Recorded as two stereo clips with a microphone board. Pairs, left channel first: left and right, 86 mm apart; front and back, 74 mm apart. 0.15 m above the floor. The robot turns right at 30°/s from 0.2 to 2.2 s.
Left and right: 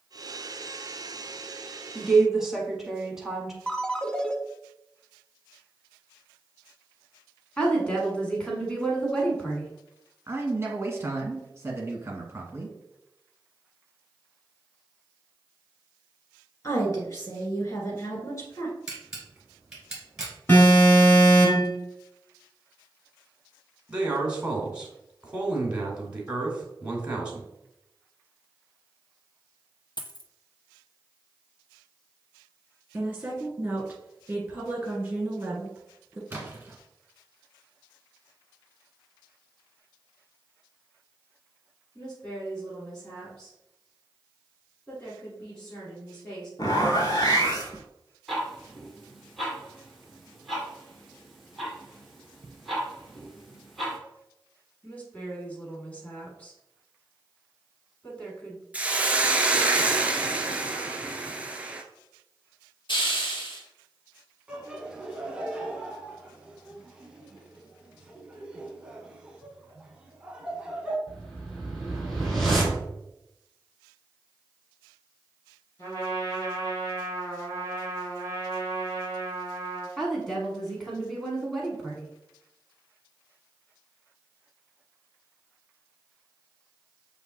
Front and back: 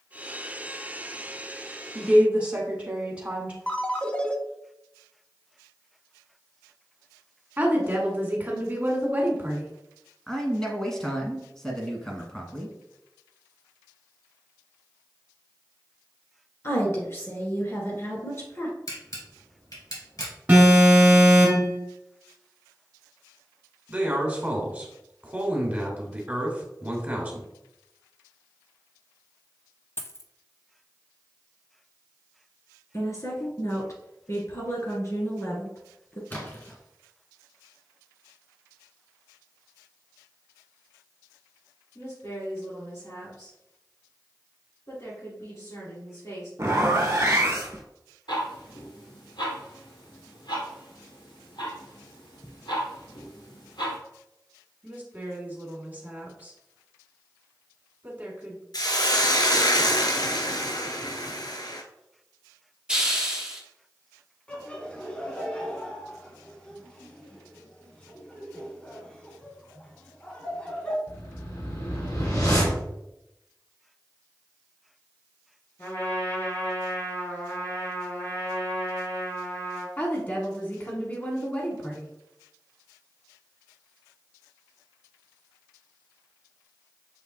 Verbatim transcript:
He gave the secretary time to... How the devil does he come to be one of the wedding party? I never waste time, said the newcomer promptly. I dare say you haven't had much practice. They are as follows. Calling that of the earth, one thousand. In a second note, made public on June eleventh, the... You must bear these little mishaps. But there could be discerned in his face. You must bear these little mishaps. But there could... How the devil does he come to be one of the wedding party?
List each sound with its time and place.
1.9 s a woman speaking: 170° right, 1.0 m; by 3.6 s 165° right, 1.0 m
3.7 s a ringtone: 25° left, 0.6 m
7.6 s a woman speaking: 155° left, 1.2 m
10.3 s a man speaking: 75° right, 1.3 m
16.6 s a woman speaking: 45° left, 2.0 m
18.9 s a camera shutter: 10° right, 2 m
20.5 s an alarm: 125° left, 2 m
23.9 s a man speaking: 150° right, 1.1 m
30.0 s a dropped coin: 55° left, 0.5 m
32.9 s a woman speaking: 25° right, 2.0 m
36.3 s a splash: 45° right, 1.6 m
42.0 s a woman speaking: 15° left, 2.5 m
46.6 s a zipper: 130° left, 0.9 m
48.3 s ticking: straight ahead, 1.3 m
54.8 s a woman speaking: 145° left, 1.4 m
58.7 s a hiss: 20° right, 0.7 m
62.9 s a hiss: 100° left, 1.1 m
64.5 s laughter: 40° right, 1.0 m
71.1 s a whoosh: 5° left, 1.4 m
75.8 s a trumpet: 50° left, 2 m
80.0 s a woman speaking: 5° left, 1.1 m